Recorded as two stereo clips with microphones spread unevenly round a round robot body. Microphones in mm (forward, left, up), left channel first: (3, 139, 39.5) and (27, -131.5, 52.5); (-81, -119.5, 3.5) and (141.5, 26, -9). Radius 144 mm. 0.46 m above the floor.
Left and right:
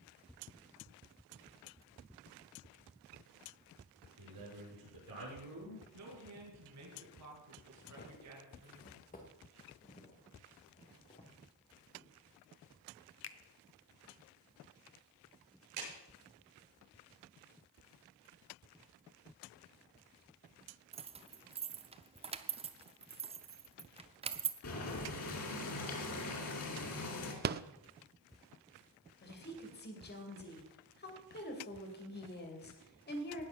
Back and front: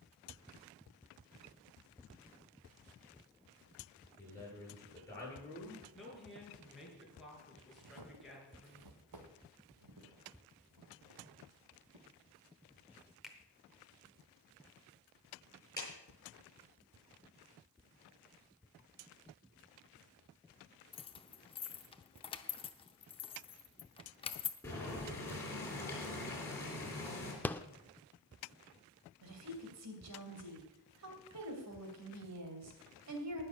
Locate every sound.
4.2 s a man speaking: 70° right, 8.5 m
5.9 s a woman speaking: 55° right, 5.5 m
7.8 s footsteps: 40° left, 1.5 m; by 12.8 s 25° left, 4.5 m
13.2 s a finger snap: 120° left, 0.7 m
15.8 s a clap: 70° right, 8.5 m
20.9 s keys jangling: 115° right, 0.7 m
24.6 s boiling: 130° left, 3 m
27.4 s a rattle: 65° right, 0.5 m
29.2 s a woman speaking: 50° left, 3 m